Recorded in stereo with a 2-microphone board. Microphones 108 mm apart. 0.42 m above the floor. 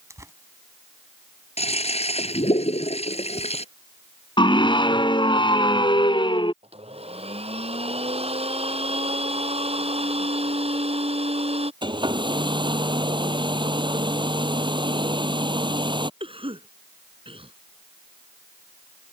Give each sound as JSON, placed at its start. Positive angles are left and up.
{"t": 0.1, "sound": "tearing paper", "side_deg": -30}
{"t": 1.6, "sound": "a toilet flushing", "side_deg": 75}
{"t": 4.4, "sound": "a scream", "side_deg": 45}
{"t": 6.6, "sound": "a blender", "side_deg": -70}
{"t": 11.8, "sound": "a hair dryer", "side_deg": -45}
{"t": 16.2, "sound": "a cough", "side_deg": -60}